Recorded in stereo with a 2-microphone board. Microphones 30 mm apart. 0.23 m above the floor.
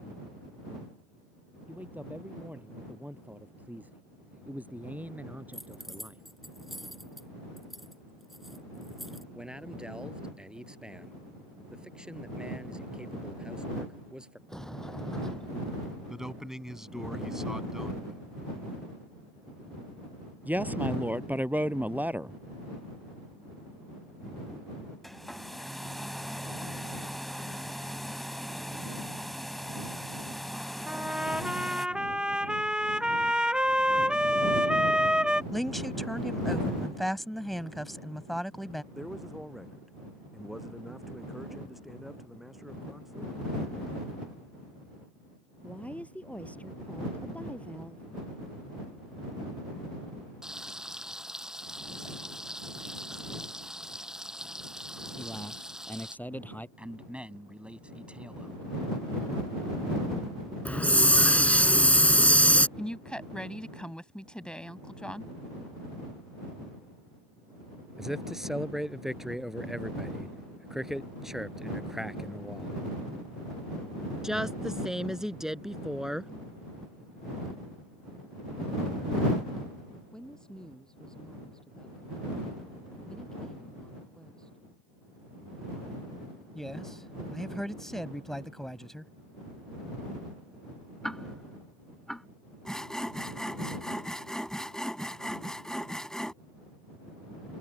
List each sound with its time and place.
1.7 s a man speaking: 75° right (ahead or behind); by 6.2 s 65° right (ahead or behind)
5.5 s keys jangling: 5° right (ahead or behind)
9.3 s a man speaking: 30° right (ahead or behind)
14.5 s a sliding door: 20° left (ahead or behind)
16.1 s a man speaking: 20° right (ahead or behind)
20.4 s a woman speaking: 75° right (ahead or behind)
25.0 s a hair dryer: centre (ahead or behind)
30.9 s a trumpet: 30° right (ahead or behind)
35.5 s a woman speaking: 5° left (ahead or behind)
38.9 s a man speaking: 5° right (ahead or behind)
45.6 s a woman speaking: 55° left (ahead or behind)
50.4 s frying: 20° right (ahead or behind)
55.2 s a man speaking: 80° left
56.8 s a man speaking: 45° right (ahead or behind)
60.6 s a hiss: 60° left (ahead or behind)
62.8 s a woman speaking: 30° left (ahead or behind)
68.0 s a man speaking: 15° right (ahead or behind)
74.2 s a woman speaking: 20° right (ahead or behind)
80.1 s a woman speaking: 25° left (ahead or behind)
86.5 s a man speaking: 15° left (ahead or behind)
91.0 s ticking: 15° left (ahead or behind)
92.7 s sawing: 20° left (ahead or behind)